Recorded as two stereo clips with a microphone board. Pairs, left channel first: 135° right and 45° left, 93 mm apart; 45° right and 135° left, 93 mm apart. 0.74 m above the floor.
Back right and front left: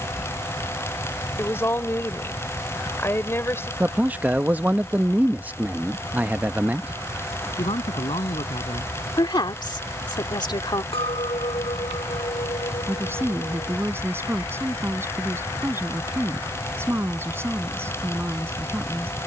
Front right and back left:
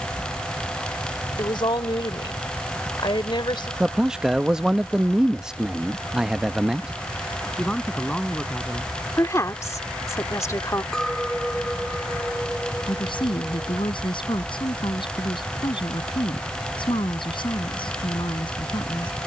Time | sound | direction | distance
1.4 | a woman speaking | 75° right | ?
3.8 | a man speaking | 65° left | ?
7.6 | a man speaking | 125° right | ?
9.2 | a woman speaking | 100° right | ?
10.9 | a clink | 130° right | ?
12.9 | a woman speaking | 20° right | ?